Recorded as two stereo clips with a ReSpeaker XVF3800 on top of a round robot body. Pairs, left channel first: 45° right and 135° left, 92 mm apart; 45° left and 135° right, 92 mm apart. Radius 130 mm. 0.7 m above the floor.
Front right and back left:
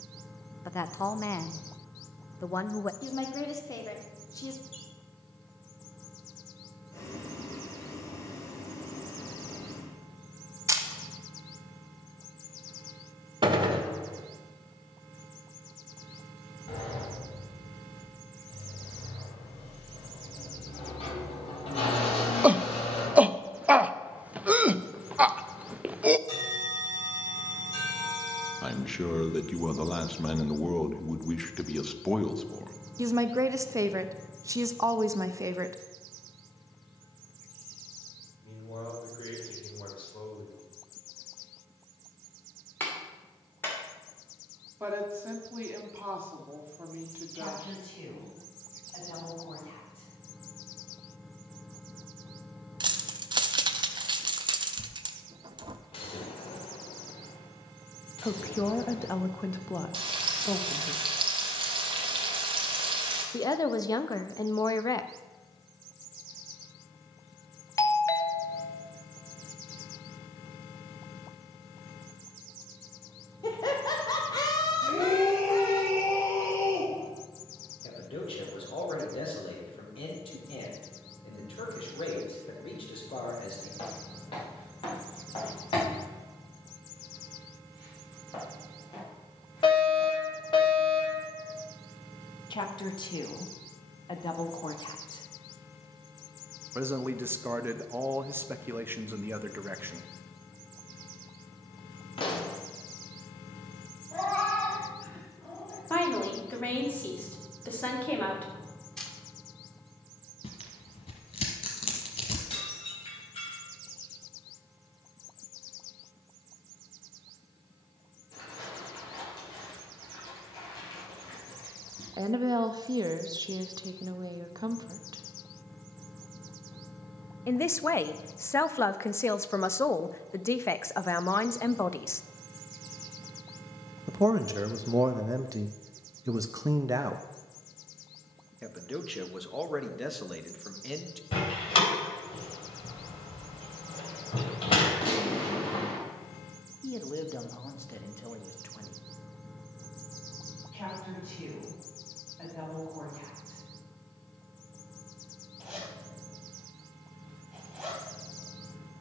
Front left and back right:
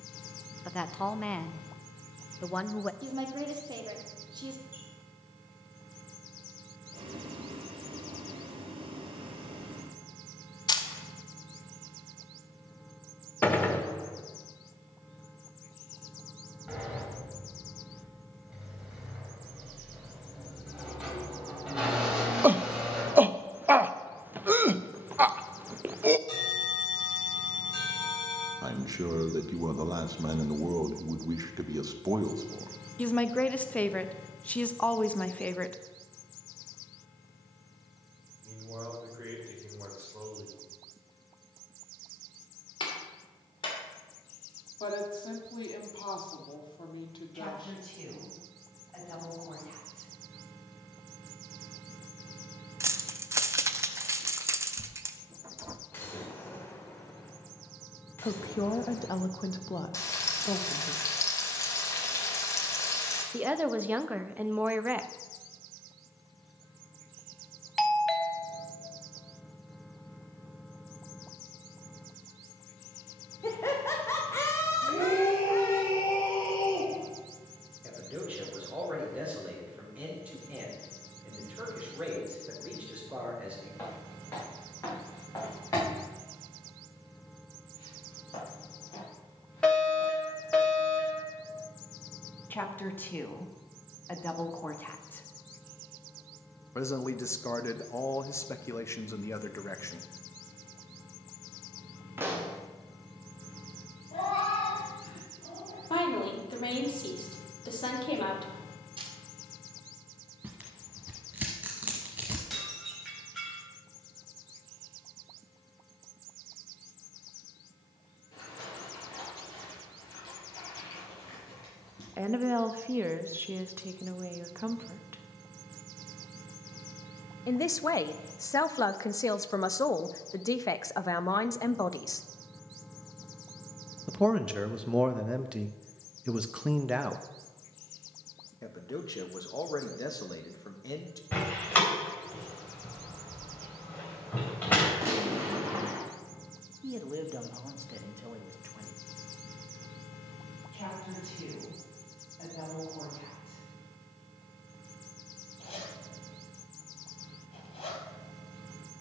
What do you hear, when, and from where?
0.7 s a woman speaking: 20° right, 0.5 m
3.0 s a woman speaking: 95° right, 1.5 m
4.7 s a squeak: 65° right, 3 m
6.9 s boiling: 105° right, 1.0 m
10.7 s a camera shutter: 80° left, 1.2 m
13.4 s a gunshot: 115° left, 1.6 m
16.7 s a sliding door: 50° right, 3 m
22.4 s a shout: 170° right, 0.5 m
26.3 s a bell: 5° left, 4 m
28.6 s a man speaking: 130° right, 1.0 m
33.0 s a woman speaking: 110° left, 0.7 m
38.4 s a man speaking: 70° right, 3.5 m
42.8 s a clap: 25° left, 3 m
44.8 s a woman speaking: 70° left, 1.9 m
47.3 s a woman speaking: 35° right, 5 m
52.8 s keys jangling: 165° left, 0.7 m
55.9 s an explosion: 20° right, 1.4 m
58.2 s a woman speaking: 10° left, 0.9 m
59.9 s frying: 105° left, 1.1 m
63.3 s a woman speaking: 70° right, 0.7 m
67.8 s a doorbell: 40° right, 1.3 m
73.4 s laughter: 10° right, 1.4 m
74.8 s a scream: 10° left, 6 m
77.8 s a man speaking: 60° right, 3.5 m
83.8 s footsteps: 20° right, 5.5 m; by 90.1 s 5° left, 7 m
89.6 s a fire alarm: 30° right, 3.5 m
92.5 s a woman speaking: 20° right, 1.2 m
96.8 s a man speaking: 85° left, 0.9 m
102.2 s a pop: 70° right, 2.0 m
104.1 s a cat meowing: 30° left, 2 m
105.9 s a woman speaking: 25° left, 2.5 m
109.0 s a camera shutter: 125° right, 2.0 m
110.4 s tearing paper: 60° right, 0.8 m
112.5 s dishes clattering: 45° right, 3.5 m
118.3 s crumpling: straight ahead, 5.5 m
122.2 s a woman speaking: 165° left, 0.9 m
127.5 s a man speaking: 5° left, 0.6 m
134.1 s a man speaking: 155° left, 0.7 m
138.6 s a man speaking: 45° left, 1.3 m
141.3 s a door slam: 25° right, 3.5 m
145.0 s a gunshot: 75° right, 3 m
146.8 s a man speaking: 90° right, 1.2 m
150.7 s a woman speaking: 25° left, 4.5 m
155.6 s a zipper: 50° left, 3.5 m